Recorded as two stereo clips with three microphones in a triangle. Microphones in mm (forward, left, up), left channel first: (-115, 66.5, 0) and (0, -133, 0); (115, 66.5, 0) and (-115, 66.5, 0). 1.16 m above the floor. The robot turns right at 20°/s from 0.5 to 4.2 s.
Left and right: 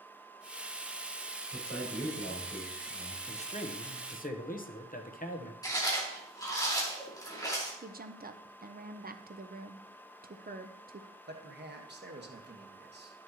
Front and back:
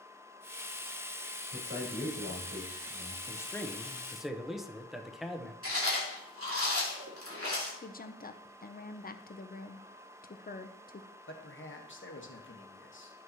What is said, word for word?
It's unusual, and strange, to say the least of it, that the cabinet... He jumped up and ran back to the room, to her, to... But perhaps there was nothing in this.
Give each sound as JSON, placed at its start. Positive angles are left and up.
{"t": 1.5, "sound": "a man speaking", "azimuth_deg": 155, "distance_m": 4.0}
{"t": 3.3, "sound": "a man speaking", "azimuth_deg": 75, "distance_m": 0.8}
{"t": 5.6, "sound": "chewing", "azimuth_deg": -165, "distance_m": 2.5}
{"t": 7.8, "sound": "a woman speaking", "azimuth_deg": -30, "distance_m": 0.6}
{"t": 11.3, "sound": "a man speaking", "azimuth_deg": -25, "distance_m": 1.2}